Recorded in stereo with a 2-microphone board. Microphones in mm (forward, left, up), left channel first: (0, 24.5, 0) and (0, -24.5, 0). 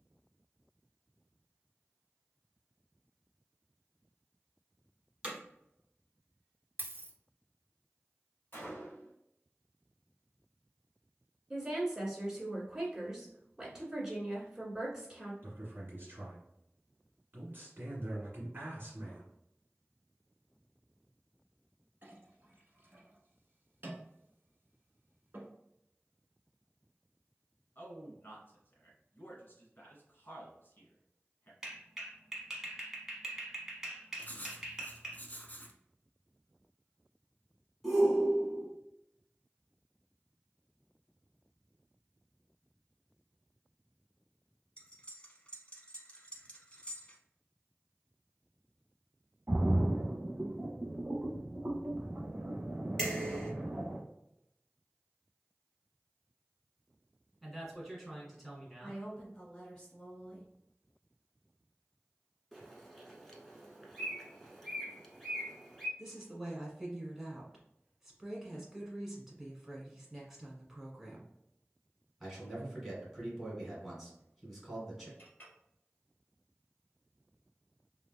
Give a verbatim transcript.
His ancestors, who were Quakers, went to Virginia from Berks County. Doctor Frankie's tribe. Don't stand there like an ass, man. Oh, nonsense, Eric. You're just as bad as Carlos here. Eric. And that's what you're trying to tell me now? I opened the letter slowly. This is the way I figure it out. Sprague has good reason to be afraid he's next on the program. I shall never forget a pretty boy we had once. He was called the Chick.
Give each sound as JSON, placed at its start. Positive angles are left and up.
{"t": 5.2, "sound": "hammering", "side_deg": -20, "distance_m": 1.0}
{"t": 6.8, "sound": "a dropped coin", "side_deg": -45, "distance_m": 0.6}
{"t": 8.5, "sound": "a gunshot", "side_deg": 50, "distance_m": 1.7}
{"t": 11.5, "sound": "a woman speaking", "side_deg": -15, "distance_m": 1.4}
{"t": 15.4, "sound": "a man speaking", "side_deg": -40, "distance_m": 1.6}
{"t": 22.0, "sound": "a clink", "side_deg": -45, "distance_m": 1.0}
{"t": 27.8, "sound": "a man speaking", "side_deg": 45, "distance_m": 1.5}
{"t": 31.6, "sound": "a clap", "side_deg": -10, "distance_m": 0.8}
{"t": 34.2, "sound": "writing", "side_deg": 35, "distance_m": 0.6}
{"t": 37.8, "sound": "a shout", "side_deg": 0, "distance_m": 1.0}
{"t": 44.8, "sound": "cutlery clinking", "side_deg": 25, "distance_m": 0.6}
{"t": 49.5, "sound": "a splash", "side_deg": -45, "distance_m": 1.3}
{"t": 53.0, "sound": "dishes clattering", "side_deg": 15, "distance_m": 1.8}
{"t": 57.4, "sound": "a man speaking", "side_deg": 5, "distance_m": 1.4}
{"t": 58.8, "sound": "a woman speaking", "side_deg": 15, "distance_m": 1.4}
{"t": 62.5, "sound": "a bird", "side_deg": 5, "distance_m": 0.8}
{"t": 66.0, "sound": "a woman speaking", "side_deg": -5, "distance_m": 1.2}
{"t": 72.2, "sound": "a man speaking", "side_deg": 0, "distance_m": 1.7}
{"t": 75.2, "sound": "a clink", "side_deg": 45, "distance_m": 1.8}